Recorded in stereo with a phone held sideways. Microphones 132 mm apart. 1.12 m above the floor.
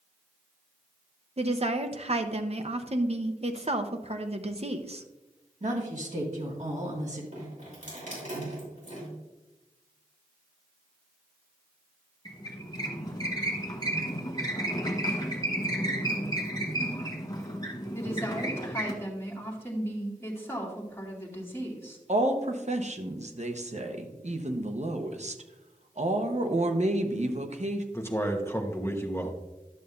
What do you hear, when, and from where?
1.4 s a woman speaking: 50° right (ahead or behind), 0.7 m
5.6 s a woman speaking: 60° right (ahead or behind), 2.0 m
7.3 s dripping: 65° right (ahead or behind), 4 m
12.2 s a squeak: 30° left (ahead or behind), 1.3 m
17.9 s a woman speaking: 20° left (ahead or behind), 2 m
22.1 s a woman speaking: 55° right (ahead or behind), 0.8 m
27.9 s a man speaking: 15° left (ahead or behind), 1.0 m